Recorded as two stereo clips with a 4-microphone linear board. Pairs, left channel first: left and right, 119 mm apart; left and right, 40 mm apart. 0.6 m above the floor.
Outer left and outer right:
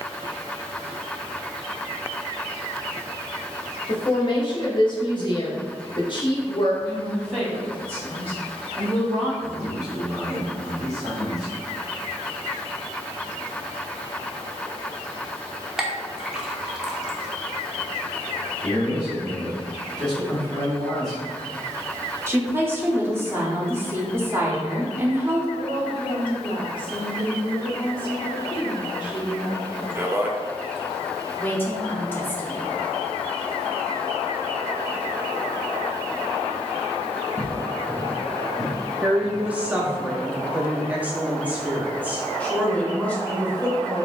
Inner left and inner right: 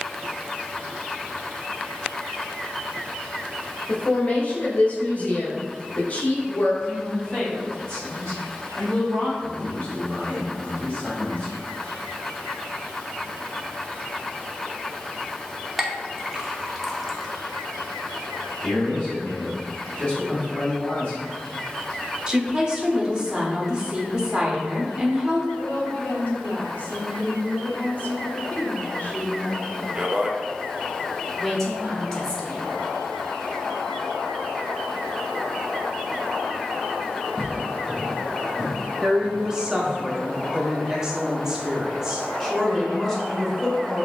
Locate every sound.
3.9 s a woman speaking: 40° left (ahead or behind), 1.0 m
6.8 s a woman speaking: 10° left (ahead or behind), 1.3 m
9.4 s a man speaking: 30° left (ahead or behind), 1.8 m
15.8 s a clink: 5° right (ahead or behind), 0.7 m
18.6 s a man speaking: 25° left (ahead or behind), 1.9 m
22.3 s a woman speaking: 20° right (ahead or behind), 0.9 m
25.6 s a woman speaking: 40° left (ahead or behind), 1.0 m
29.9 s a man speaking: 20° right (ahead or behind), 0.5 m
31.4 s a woman speaking: 15° left (ahead or behind), 1.0 m
37.4 s footsteps: 40° right (ahead or behind), 0.8 m; by 40.0 s 15° left (ahead or behind), 1.8 m
39.0 s a woman speaking: 10° right (ahead or behind), 0.5 m
42.4 s a woman speaking: 15° left (ahead or behind), 1.1 m